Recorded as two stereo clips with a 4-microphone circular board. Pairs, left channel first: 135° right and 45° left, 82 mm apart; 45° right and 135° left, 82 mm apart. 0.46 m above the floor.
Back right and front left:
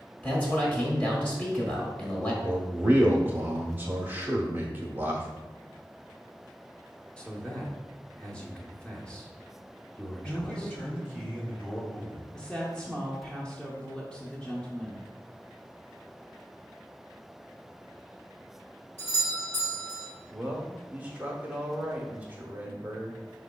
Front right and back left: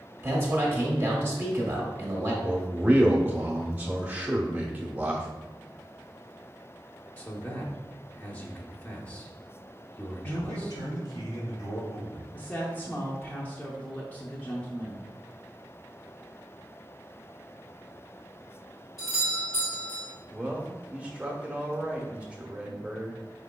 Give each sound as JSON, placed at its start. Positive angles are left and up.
{"t": 0.2, "sound": "a man speaking", "azimuth_deg": 165, "distance_m": 1.3}
{"t": 2.4, "sound": "a man speaking", "azimuth_deg": 85, "distance_m": 0.8}
{"t": 7.2, "sound": "a man speaking", "azimuth_deg": -80, "distance_m": 0.8}
{"t": 10.2, "sound": "a man speaking", "azimuth_deg": -75, "distance_m": 2.0}
{"t": 12.3, "sound": "a woman speaking", "azimuth_deg": -75, "distance_m": 0.7}
{"t": 19.0, "sound": "a doorbell", "azimuth_deg": -135, "distance_m": 1.9}
{"t": 20.3, "sound": "a man speaking", "azimuth_deg": 85, "distance_m": 0.8}